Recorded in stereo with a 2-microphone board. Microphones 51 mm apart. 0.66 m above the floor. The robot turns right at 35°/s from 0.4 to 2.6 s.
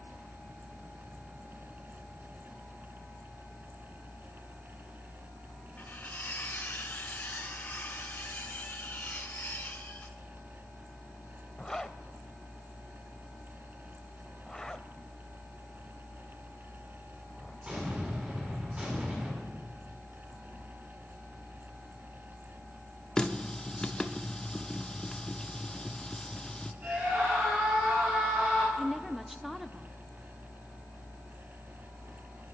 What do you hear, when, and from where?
5.8 s cutlery clinking: 35° left (ahead or behind), 1.3 m
11.6 s a zipper: 10° left (ahead or behind), 0.6 m
17.6 s an explosion: 25° right (ahead or behind), 5.5 m
23.2 s a running tap: 15° left (ahead or behind), 0.7 m
26.8 s a scream: 40° right (ahead or behind), 8.5 m
28.8 s a woman speaking: 5° right (ahead or behind), 0.7 m